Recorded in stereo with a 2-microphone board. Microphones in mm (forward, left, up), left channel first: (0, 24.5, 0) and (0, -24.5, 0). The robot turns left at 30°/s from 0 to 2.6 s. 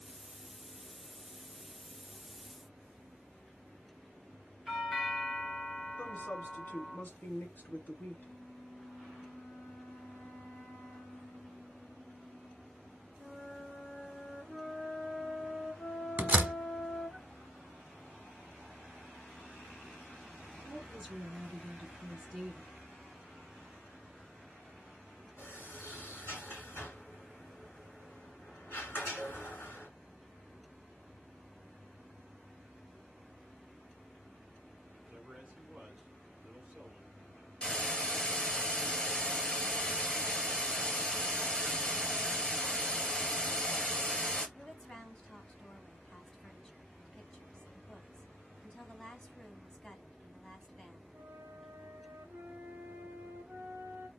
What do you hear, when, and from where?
4.7 s a doorbell: centre (ahead or behind), 1.8 m
6.0 s a woman speaking: 40° left (ahead or behind), 1.6 m
8.1 s a flute: 35° left (ahead or behind), 1.2 m
13.2 s a flute: 5° right (ahead or behind), 2.5 m
16.2 s a door slam: 30° right (ahead or behind), 0.7 m
20.6 s a woman speaking: 15° right (ahead or behind), 2.5 m
25.4 s a sliding door: 40° left (ahead or behind), 2 m
29.2 s a cowbell: 10° right (ahead or behind), 2 m
34.9 s a man speaking: 20° right (ahead or behind), 1.5 m
37.6 s a hiss: 20° left (ahead or behind), 1.2 m
44.6 s a woman speaking: 15° left (ahead or behind), 1.1 m
51.1 s a flute: 55° right (ahead or behind), 0.9 m